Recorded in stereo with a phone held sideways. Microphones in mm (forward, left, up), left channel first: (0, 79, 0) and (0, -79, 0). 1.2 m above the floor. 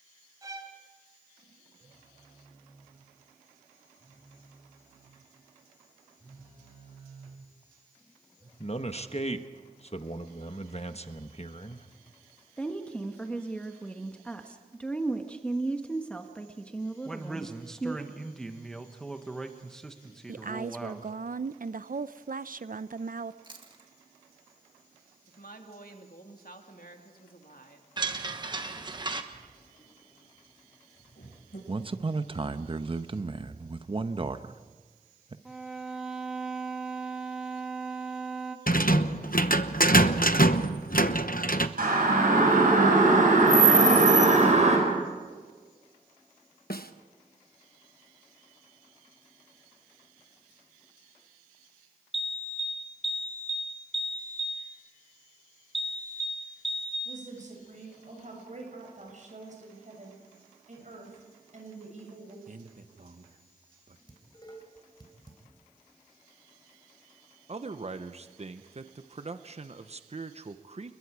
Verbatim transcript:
None escape, said one of them, advancing and peering. Then he came for his year of waiting to us, during which he amused himself by teaching the little When risen, stir an Indian meal till of the right consistency to roll out. The eyes were gone, and the whole flesh around the mouth. If my boy in the golden South Americas was alive. Once upon a time there lived a man with one daughter. Wisdom supreme, oh how great art thou showest in heaven, in earth, and in the evil world. And a bit longer, but... Other writers think that the production of spiritual creatures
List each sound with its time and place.
0.4 s a violin: 25° right (ahead or behind), 3.5 m
1.8 s a phone buzzing: 20° right (ahead or behind), 9 m
8.6 s a man speaking: 40° left (ahead or behind), 1.2 m
12.6 s a woman speaking: 5° left (ahead or behind), 1.2 m
17.1 s a man speaking: 5° left (ahead or behind), 1.6 m
20.3 s a woman speaking: 65° right (ahead or behind), 0.6 m
23.4 s chewing: 30° right (ahead or behind), 2 m
25.3 s a woman speaking: 70° left (ahead or behind), 2.5 m
28.0 s a chime: 30° right (ahead or behind), 1.4 m
29.3 s writing: 80° left, 6.5 m
31.7 s a man speaking: 35° right (ahead or behind), 0.9 m
35.5 s a violin: 5° right (ahead or behind), 1.2 m
38.7 s a rattle: 65° left (ahead or behind), 0.9 m
41.8 s a siren: 70° right (ahead or behind), 7.5 m; by 44.8 s 50° right (ahead or behind), 5 m
46.7 s a snare drum: 80° left, 1.0 m
52.1 s a fire alarm: centre (ahead or behind), 2.5 m
57.0 s a woman speaking: 55° right (ahead or behind), 7 m
62.5 s a man speaking: 55° right (ahead or behind), 1.4 m
64.1 s dishes clattering: 30° left (ahead or behind), 3.5 m
67.5 s a man speaking: 45° right (ahead or behind), 1.0 m